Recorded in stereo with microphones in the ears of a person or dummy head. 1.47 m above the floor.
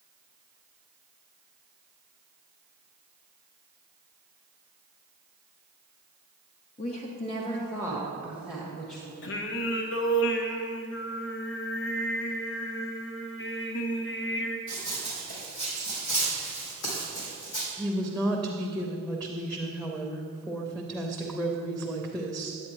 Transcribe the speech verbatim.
We had never thought of that which He was not to be given much leisure, however, for fantastic reveries like this.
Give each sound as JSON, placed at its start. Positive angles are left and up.
{"t": 6.8, "sound": "a woman speaking", "side_deg": 40, "distance_m": 0.7}
{"t": 9.2, "sound": "singing", "side_deg": 65, "distance_m": 0.6}
{"t": 14.7, "sound": "running footsteps", "side_deg": 50, "distance_m": 3.0}
{"t": 17.8, "sound": "a woman speaking", "side_deg": 5, "distance_m": 0.5}